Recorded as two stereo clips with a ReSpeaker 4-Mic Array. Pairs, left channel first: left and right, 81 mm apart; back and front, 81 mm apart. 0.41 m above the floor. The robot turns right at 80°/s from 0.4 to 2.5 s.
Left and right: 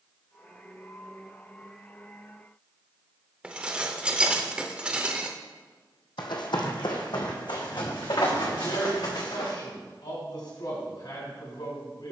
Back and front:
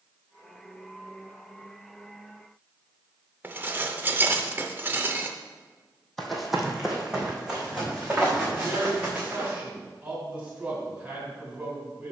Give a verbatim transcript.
very perception of the struggle had provoked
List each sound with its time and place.
3.4 s dishes clattering: 30° right, 0.5 m
6.2 s running footsteps: 95° left, 1.0 m; by 9.5 s 75° left, 3 m
8.5 s a man speaking: 75° left, 3 m